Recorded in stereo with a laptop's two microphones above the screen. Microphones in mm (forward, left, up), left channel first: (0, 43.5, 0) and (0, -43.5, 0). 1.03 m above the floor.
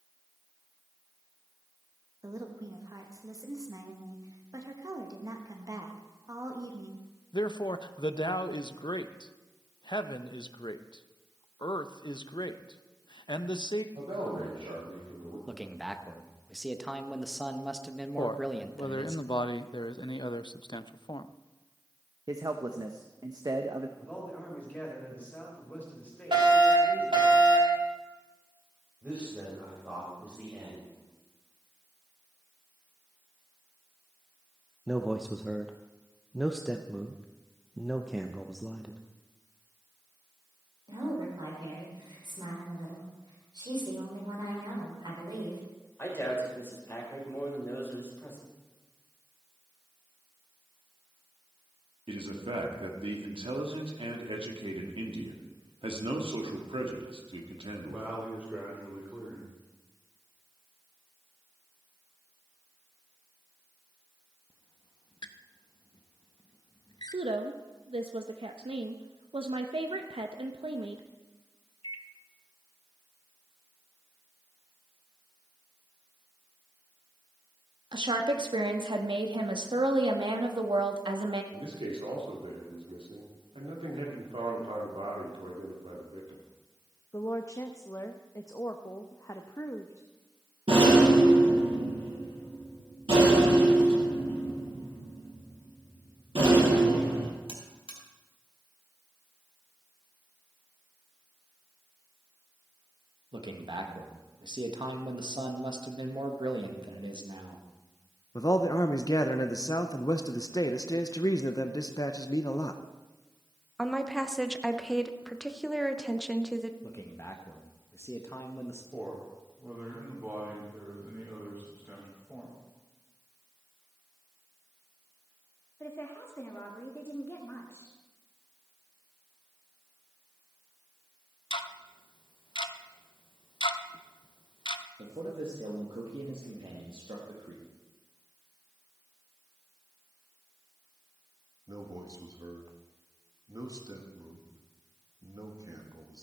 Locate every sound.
2.2 s a woman speaking: 40° right (ahead or behind), 1.3 m
7.3 s a man speaking: 55° left (ahead or behind), 0.7 m
13.9 s a man speaking: 80° right, 5 m
15.5 s a man speaking: 5° left (ahead or behind), 0.7 m
18.2 s a man speaking: 55° left (ahead or behind), 0.6 m
22.3 s a man speaking: 45° right (ahead or behind), 0.8 m
24.0 s a man speaking: 15° left (ahead or behind), 3 m
26.3 s a fire alarm: 75° right (ahead or behind), 4.5 m
29.0 s a man speaking: 20° right (ahead or behind), 5 m
34.9 s a man speaking: 10° right (ahead or behind), 0.7 m
40.9 s a woman speaking: 55° right (ahead or behind), 4 m
46.0 s a man speaking: 25° left (ahead or behind), 5 m
52.1 s a man speaking: 75° right (ahead or behind), 1.6 m
57.8 s a man speaking: 20° right (ahead or behind), 3 m
64.5 s a squeak: 50° left (ahead or behind), 0.6 m
67.1 s a woman speaking: 80° right, 0.7 m
71.8 s a microwave: 55° left (ahead or behind), 0.8 m
77.9 s a woman speaking: 65° right (ahead or behind), 1.5 m
81.5 s a man speaking: 80° right, 2.5 m
87.1 s a woman speaking: 35° left (ahead or behind), 0.8 m
90.7 s a rattle: 80° right, 6 m
97.5 s a buzzer: 80° left, 2.5 m
103.3 s a man speaking: 60° right (ahead or behind), 1.4 m
108.3 s a man speaking: 40° left (ahead or behind), 0.7 m
113.8 s a woman speaking: 5° left (ahead or behind), 0.7 m
116.8 s a man speaking: 30° left (ahead or behind), 1.1 m
118.9 s a man speaking: 25° right (ahead or behind), 3 m
125.8 s a woman speaking: 25° left (ahead or behind), 1.7 m
131.5 s ticking: 60° left (ahead or behind), 0.6 m
135.0 s a man speaking: 75° right (ahead or behind), 1.8 m
141.7 s a man speaking: 45° right (ahead or behind), 1.5 m